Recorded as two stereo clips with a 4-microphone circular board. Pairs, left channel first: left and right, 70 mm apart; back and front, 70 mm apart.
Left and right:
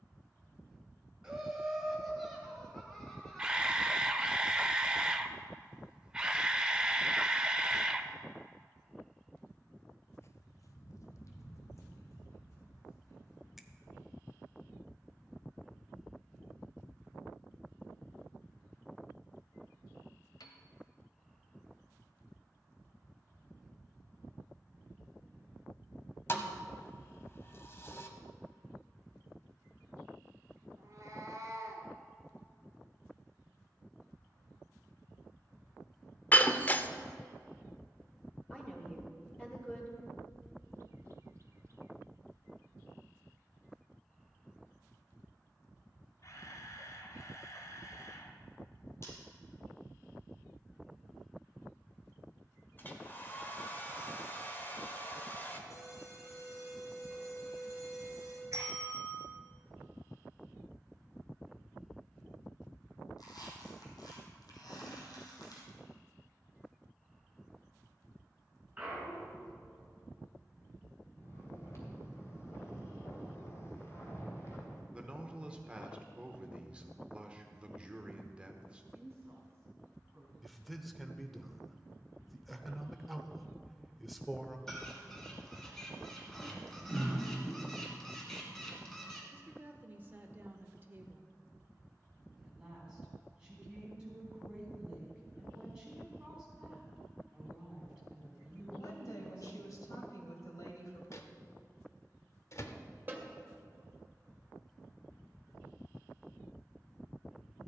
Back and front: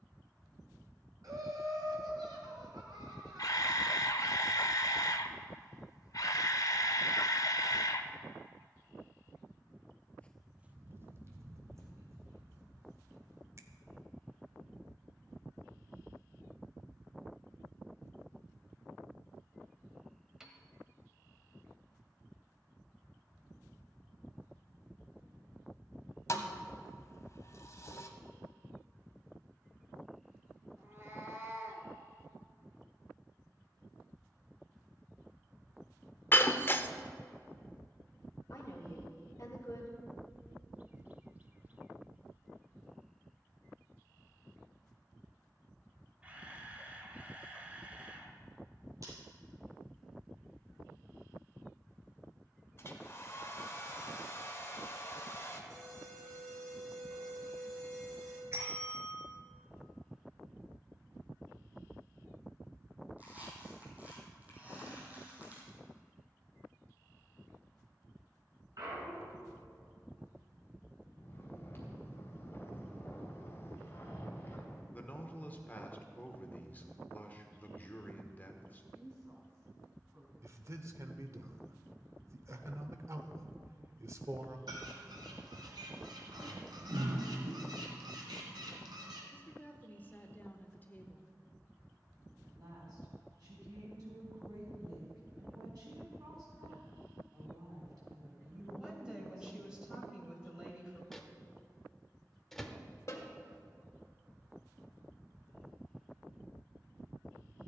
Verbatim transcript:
I know you. And the good. The Nautilus passed over these lush, luxuriant depths. Insults. If this can be done, the economic outlook is for. Mister Gaffney sat down at the table. At last, she came to a great lake, and when she had crossed that, arrived at a beautiful One day when she was talking with the lady from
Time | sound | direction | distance
1.2 | laughter | 15° right | 2 m
3.4 | a camera shutter | 165° right | 0.6 m
10.2 | footsteps | 125° left | 0.5 m
13.6 | a finger snap | 5° right | 0.7 m
20.4 | a piano | 85° left | 1.1 m
26.3 | a thud | 140° left | 1.1 m
30.8 | a cat meowing | 50° right | 1.9 m
36.3 | breaking glass | 140° left | 0.5 m
38.5 | a woman speaking | 165° left | 1.9 m
40.3 | a bird | 60° right | 0.6 m
46.2 | a camera shutter | 70° left | 1.2 m
49.0 | scissors | 40° left | 4.5 m
52.8 | a hair dryer | 140° left | 1.3 m
55.7 | an alarm | 95° left | 3.5 m
58.5 | a bell | 50° right | 3.5 m
63.2 | a squeak | 70° left | 3 m
68.8 | a clunk | 15° right | 3.5 m
71.2 | snoring | 125° left | 3 m
74.9 | a man speaking | 145° right | 1.0 m
78.9 | a woman speaking | 40° right | 4.5 m
80.4 | a man speaking | straight ahead | 1.0 m
84.7 | a bird | 5° left | 2.0 m
89.3 | a woman speaking | 130° right | 0.9 m
92.4 | a woman speaking | 15° right | 4.5 m
98.8 | a woman speaking | 80° left | 2.5 m
101.1 | a microwave | 95° left | 0.8 m
103.1 | a snare drum | 150° right | 1.5 m